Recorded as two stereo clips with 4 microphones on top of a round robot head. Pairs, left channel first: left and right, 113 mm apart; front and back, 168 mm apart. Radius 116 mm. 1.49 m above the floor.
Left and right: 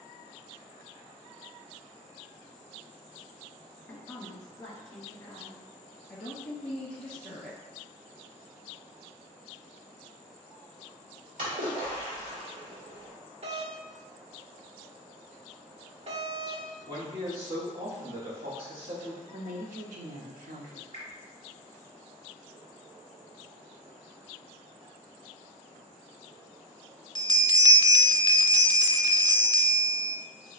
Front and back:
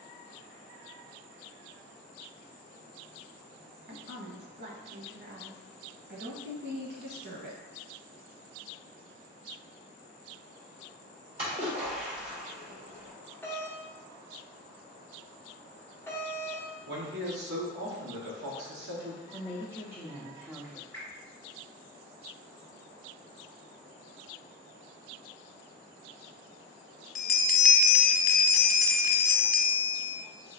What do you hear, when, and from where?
3.9 s a woman speaking: 160° left, 1.1 m
6.1 s a woman speaking: 155° left, 1.3 m
11.4 s a splash: 115° right, 2 m
13.4 s a doorbell: 75° right, 0.8 m
16.9 s a man speaking: 150° right, 1.2 m
19.3 s a woman speaking: 100° right, 0.8 m
20.9 s a whoosh: 80° right, 2 m
27.1 s a bell: 40° left, 0.7 m